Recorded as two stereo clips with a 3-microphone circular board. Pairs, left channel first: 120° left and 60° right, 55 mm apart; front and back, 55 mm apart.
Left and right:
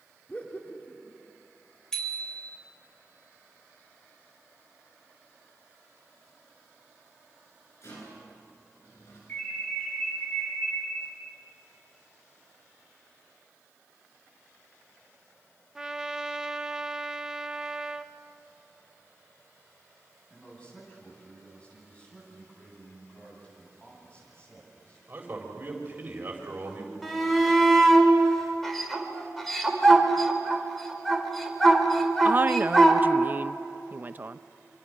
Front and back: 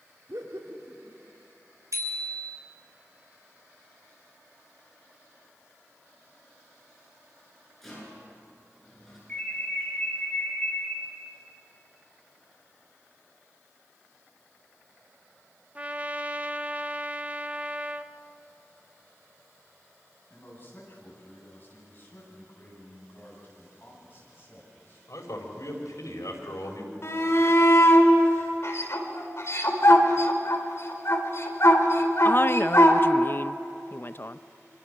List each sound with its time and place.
0.3 s laughter: straight behind, 3 m
1.9 s a bicycle bell: 160° right, 3 m
7.8 s a rattle: 85° left, 9.5 m
9.3 s an alarm: 60° left, 9 m
15.8 s a trumpet: 130° right, 0.8 m
20.3 s a man speaking: 50° left, 8 m
25.1 s a man speaking: 5° right, 4.5 m
27.0 s a shout: 35° left, 4 m
32.2 s a woman speaking: 20° right, 0.6 m